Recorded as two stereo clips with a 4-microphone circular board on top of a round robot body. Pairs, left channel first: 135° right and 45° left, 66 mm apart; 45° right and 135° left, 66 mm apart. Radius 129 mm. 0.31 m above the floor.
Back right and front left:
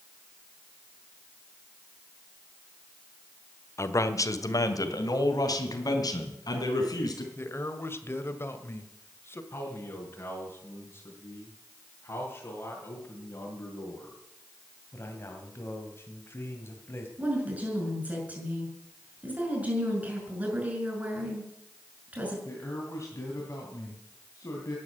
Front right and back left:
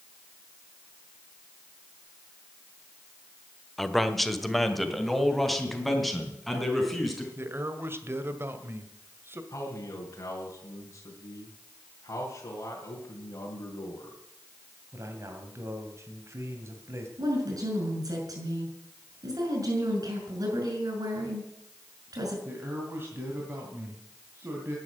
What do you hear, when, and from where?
3.8 s a man speaking: 135° right, 1.3 m
7.4 s a man speaking: straight behind, 1.7 m
9.5 s a man speaking: 90° right, 3 m
14.9 s a man speaking: 175° left, 2.5 m
17.2 s a woman speaking: 110° left, 6 m
22.4 s a man speaking: 170° right, 3 m